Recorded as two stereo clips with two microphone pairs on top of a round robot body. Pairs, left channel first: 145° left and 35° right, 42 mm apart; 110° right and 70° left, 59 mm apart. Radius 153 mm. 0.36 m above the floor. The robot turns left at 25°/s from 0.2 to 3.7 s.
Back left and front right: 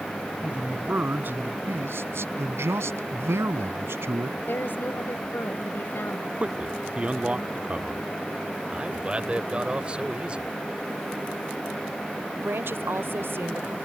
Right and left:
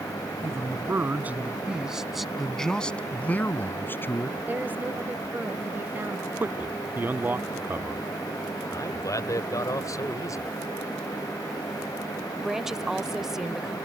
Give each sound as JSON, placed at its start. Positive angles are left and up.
{"t": 0.4, "sound": "a man speaking", "azimuth_deg": 25}
{"t": 4.5, "sound": "a woman speaking", "azimuth_deg": 125}
{"t": 6.4, "sound": "a man speaking", "azimuth_deg": 25}
{"t": 8.7, "sound": "a man speaking", "azimuth_deg": -100}
{"t": 12.4, "sound": "a woman speaking", "azimuth_deg": -15}